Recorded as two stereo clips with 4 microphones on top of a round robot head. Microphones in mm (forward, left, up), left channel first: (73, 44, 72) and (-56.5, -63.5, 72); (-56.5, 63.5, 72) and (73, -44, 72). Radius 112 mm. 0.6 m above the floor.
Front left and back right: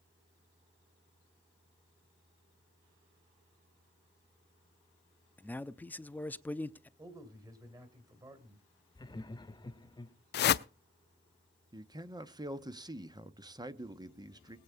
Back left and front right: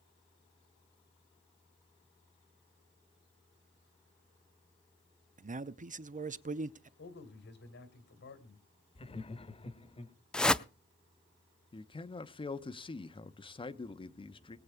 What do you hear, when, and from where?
5.4 s a man speaking: 35° right, 0.8 m
7.0 s a man speaking: 150° left, 2.5 m
8.9 s laughter: 95° left, 1.3 m
10.3 s a whoosh: 55° left, 0.5 m
11.7 s a man speaking: 170° left, 0.9 m